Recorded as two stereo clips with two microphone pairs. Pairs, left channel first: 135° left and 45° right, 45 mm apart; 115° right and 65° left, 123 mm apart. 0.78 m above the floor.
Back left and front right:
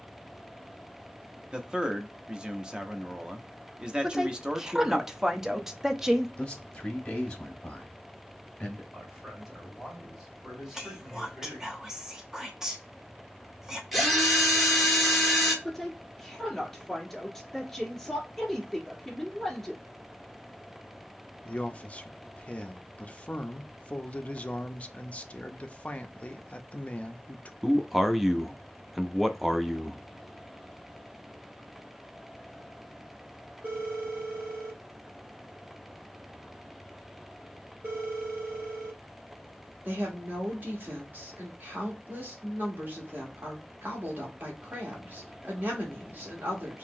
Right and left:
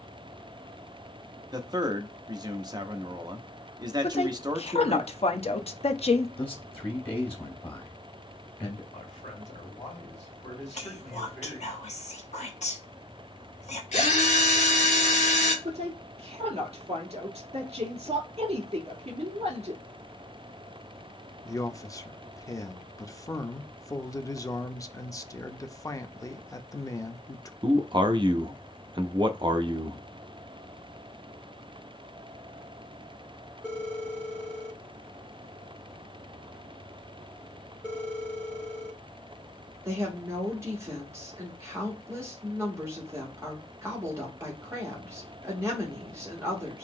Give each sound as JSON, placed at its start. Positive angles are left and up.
{"t": 1.5, "sound": "a man speaking", "azimuth_deg": 20, "distance_m": 0.6}
{"t": 4.0, "sound": "a woman speaking", "azimuth_deg": -120, "distance_m": 0.6}
{"t": 6.4, "sound": "a man speaking", "azimuth_deg": -155, "distance_m": 1.5}
{"t": 8.9, "sound": "a man speaking", "azimuth_deg": -125, "distance_m": 1.8}
{"t": 10.7, "sound": "whispering", "azimuth_deg": -120, "distance_m": 0.9}
{"t": 13.9, "sound": "a drill", "azimuth_deg": -135, "distance_m": 1.1}
{"t": 15.7, "sound": "a woman speaking", "azimuth_deg": 50, "distance_m": 1.8}
{"t": 21.4, "sound": "a man speaking", "azimuth_deg": -170, "distance_m": 0.5}
{"t": 27.6, "sound": "a man speaking", "azimuth_deg": 40, "distance_m": 0.5}
{"t": 33.6, "sound": "a phone ringing", "azimuth_deg": -15, "distance_m": 2.0}
{"t": 39.9, "sound": "a woman speaking", "azimuth_deg": 0, "distance_m": 1.7}